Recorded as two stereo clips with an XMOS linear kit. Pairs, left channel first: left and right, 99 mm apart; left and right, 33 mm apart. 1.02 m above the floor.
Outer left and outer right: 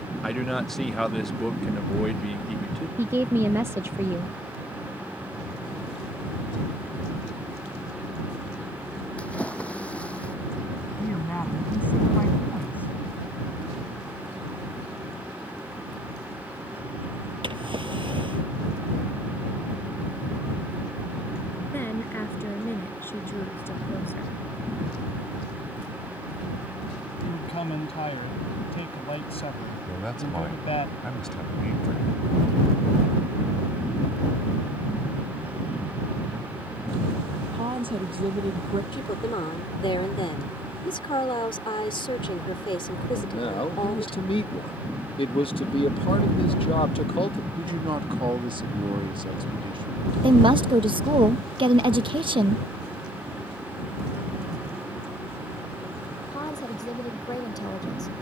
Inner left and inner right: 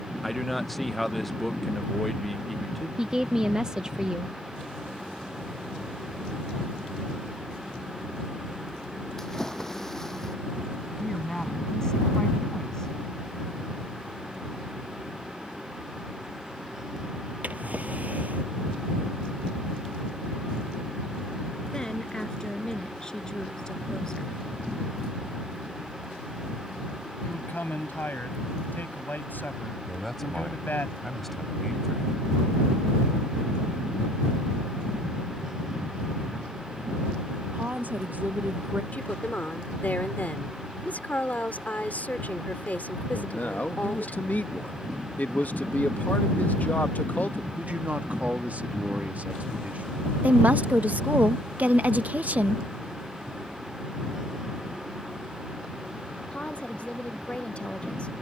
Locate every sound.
0.2 s a man speaking: 5° left (ahead or behind)
3.0 s a woman speaking: 25° right (ahead or behind)
9.2 s a splash: 15° left (ahead or behind)
11.0 s a woman speaking: 20° left (ahead or behind)
17.4 s a drawer: 55° right (ahead or behind)
21.7 s a woman speaking: 25° left (ahead or behind)
27.2 s a man speaking: 90° left
29.9 s a man speaking: 5° left (ahead or behind)
37.5 s a woman speaking: 65° right (ahead or behind)
38.9 s a woman speaking: 60° left (ahead or behind)
43.1 s a man speaking: 65° left (ahead or behind)
47.6 s a man speaking: 55° right (ahead or behind)
50.2 s a woman speaking: 60° right (ahead or behind)
56.3 s a woman speaking: 40° left (ahead or behind)